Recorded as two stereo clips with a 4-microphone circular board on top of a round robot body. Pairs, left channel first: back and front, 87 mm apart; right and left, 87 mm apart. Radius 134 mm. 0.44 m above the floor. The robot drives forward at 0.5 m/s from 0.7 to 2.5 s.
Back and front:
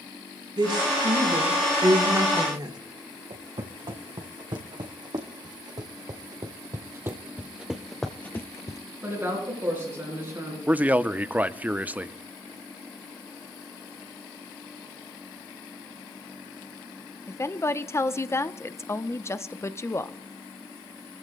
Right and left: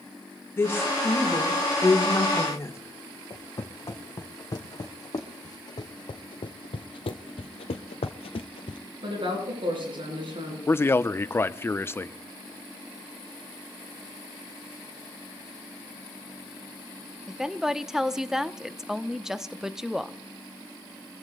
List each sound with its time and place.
0.6 s a woman speaking: 30° right, 4.5 m; by 2.8 s 35° right, 3.5 m
3.3 s footsteps: 35° right, 3 m; by 8.8 s 130° right, 0.8 m
9.0 s a woman speaking: 65° left, 9.5 m
10.7 s a man speaking: 55° right, 0.8 m
17.3 s a woman speaking: 170° left, 0.8 m